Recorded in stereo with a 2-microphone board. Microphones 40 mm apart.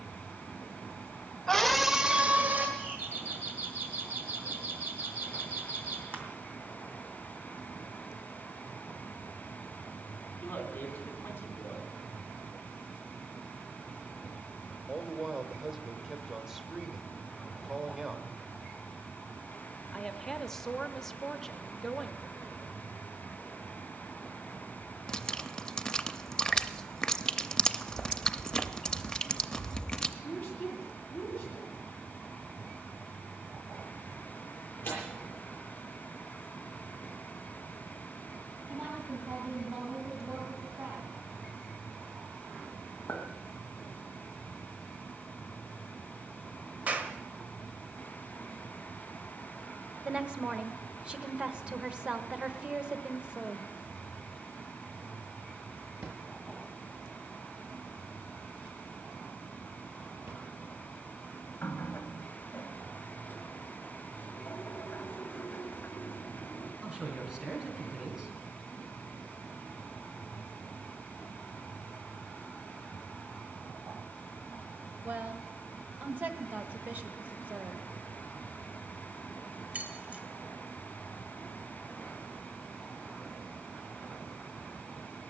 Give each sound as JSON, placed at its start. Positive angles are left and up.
{"t": 1.5, "sound": "a scream", "side_deg": 15, "distance_m": 1.5}
{"t": 2.8, "sound": "a doorbell", "side_deg": -50, "distance_m": 3.5}
{"t": 6.1, "sound": "crushing", "side_deg": -50, "distance_m": 3.0}
{"t": 10.4, "sound": "a man speaking", "side_deg": 50, "distance_m": 3.5}
{"t": 14.9, "sound": "a man speaking", "side_deg": -10, "distance_m": 1.4}
{"t": 19.9, "sound": "a woman speaking", "side_deg": 10, "distance_m": 0.8}
{"t": 25.1, "sound": "dripping", "side_deg": 15, "distance_m": 0.6}
{"t": 30.2, "sound": "a woman speaking", "side_deg": 35, "distance_m": 7.5}
{"t": 34.8, "sound": "tearing paper", "side_deg": 45, "distance_m": 8.0}
{"t": 38.7, "sound": "a woman speaking", "side_deg": -75, "distance_m": 8.0}
{"t": 43.1, "sound": "a clink", "side_deg": 30, "distance_m": 2.0}
{"t": 46.9, "sound": "a clap", "side_deg": -35, "distance_m": 1.4}
{"t": 50.0, "sound": "a woman speaking", "side_deg": -25, "distance_m": 1.1}
{"t": 56.0, "sound": "a drawer", "side_deg": -70, "distance_m": 1.7}
{"t": 61.6, "sound": "a running tap", "side_deg": 50, "distance_m": 1.4}
{"t": 66.8, "sound": "a man speaking", "side_deg": -15, "distance_m": 3.5}
{"t": 75.0, "sound": "a woman speaking", "side_deg": -50, "distance_m": 1.4}
{"t": 79.7, "sound": "keys jangling", "side_deg": -35, "distance_m": 1.3}